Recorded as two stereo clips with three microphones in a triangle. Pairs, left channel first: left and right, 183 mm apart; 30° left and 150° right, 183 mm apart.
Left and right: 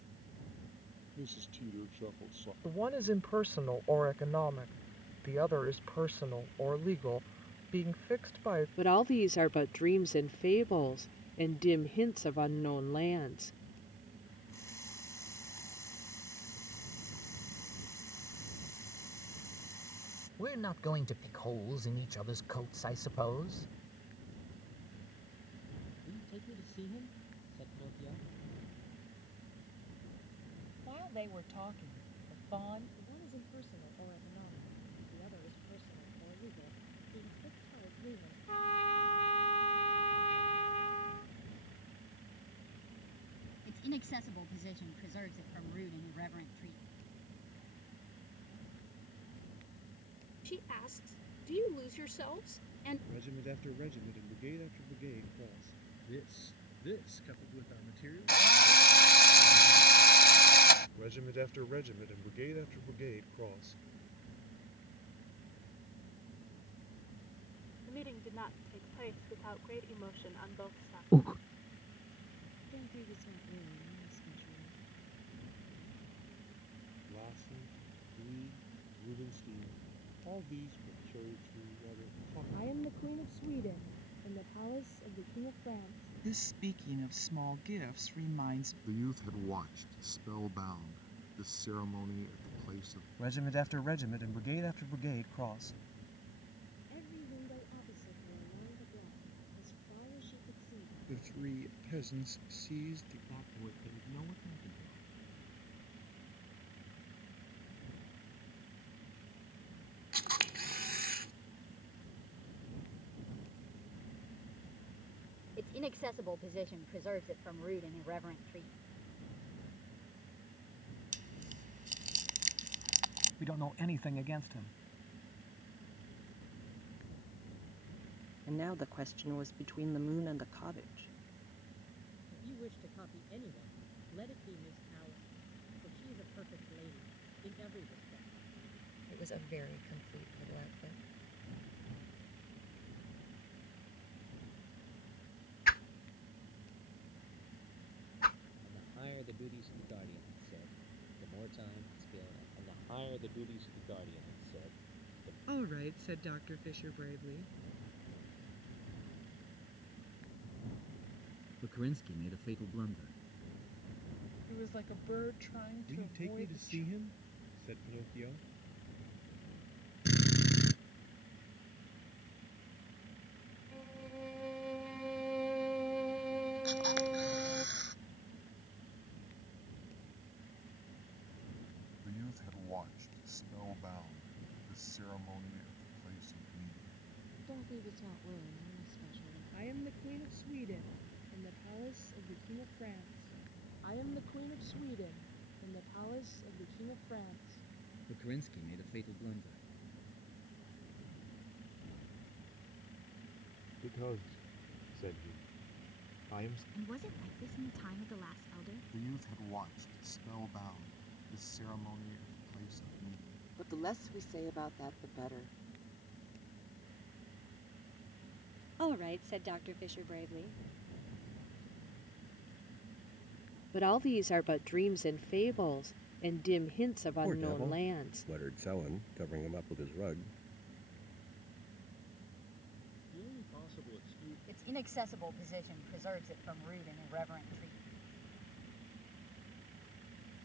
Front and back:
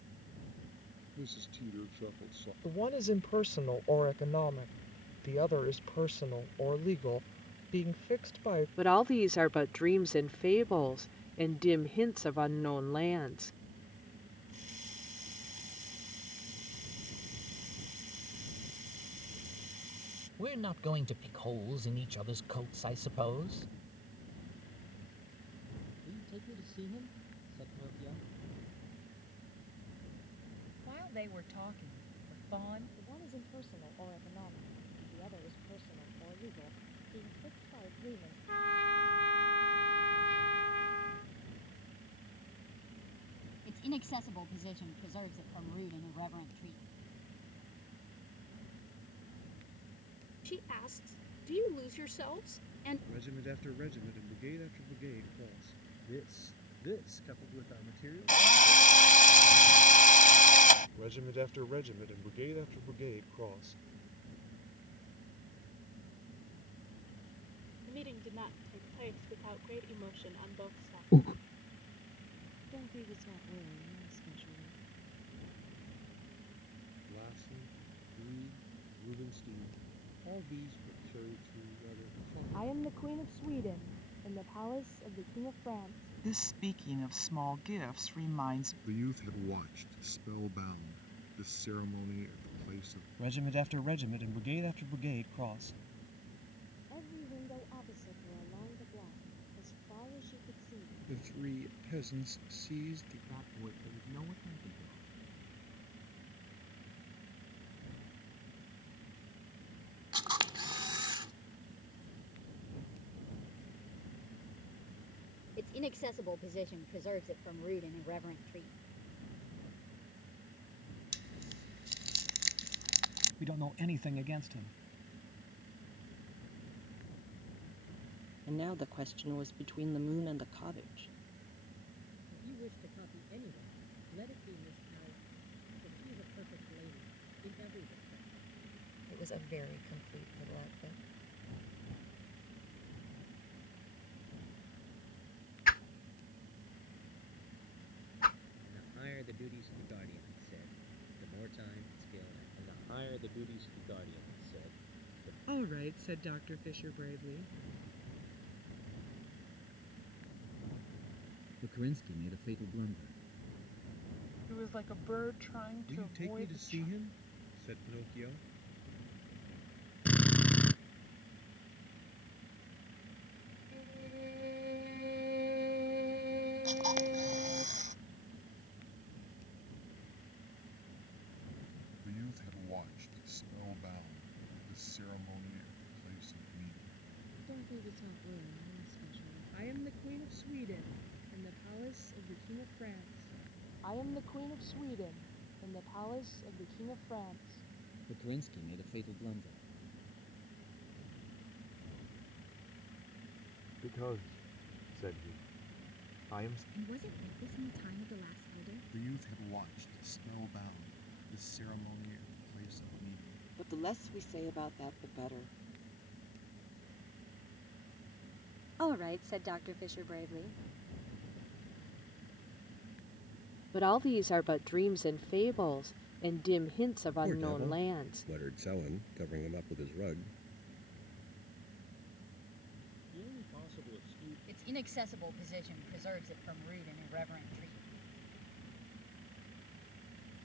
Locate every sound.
1.2 s a man speaking: 140° right
2.6 s a woman speaking: 10° right
8.8 s a woman speaking: 110° left
14.5 s a running tap: 165° left
20.4 s a man speaking: 160° left
26.1 s a man speaking: 145° left
30.9 s a woman speaking: 145° right
33.0 s a woman speaking: 90° left
38.5 s a trumpet: 40° left
43.6 s a woman speaking: 85° left
50.5 s a woman speaking: 60° left
53.1 s a man speaking: 135° right
56.1 s a man speaking: 100° left
58.3 s a drill: 70° left
61.0 s a man speaking: 100° right
67.9 s a woman speaking: 165° left
71.1 s breathing: 5° left
72.7 s a woman speaking: 115° left
77.1 s a man speaking: 140° right
82.5 s a woman speaking: 115° left
86.2 s a woman speaking: 65° right
88.9 s a man speaking: 155° right
93.2 s a man speaking: 160° left
96.9 s a woman speaking: 100° left
101.1 s a man speaking: 120° right
103.3 s a man speaking: 145° left
110.1 s a camera shutter: 90° right
115.6 s a woman speaking: 10° right
121.1 s chewing: 135° right
123.4 s a man speaking: 170° left
128.5 s a woman speaking: 155° right
132.3 s a woman speaking: 175° left
139.1 s a woman speaking: 65° left
145.7 s a whoosh: 60° left
148.6 s a man speaking: 150° right
152.6 s a man speaking: 145° right
155.5 s a woman speaking: 115° right
161.6 s a man speaking: 175° right
164.5 s a woman speaking: 110° left
165.9 s a man speaking: 130° right
170.1 s a drill: 110° left
173.7 s a violin: 175° right
176.7 s a camera shutter: 100° right
182.0 s a man speaking: 160° right
187.5 s a woman speaking: 155° right
189.5 s a woman speaking: 130° right
193.8 s a woman speaking: 95° left
198.1 s a man speaking: 90° left
203.8 s a man speaking: 95° left
206.7 s a woman speaking: straight behind
208.9 s a man speaking: 20° left
213.6 s a woman speaking: 40° left
218.8 s a woman speaking: 90° right
223.7 s a woman speaking: 80° left
227.2 s a man speaking: 170° right
233.1 s a man speaking: 155° left
234.5 s a woman speaking: 165° right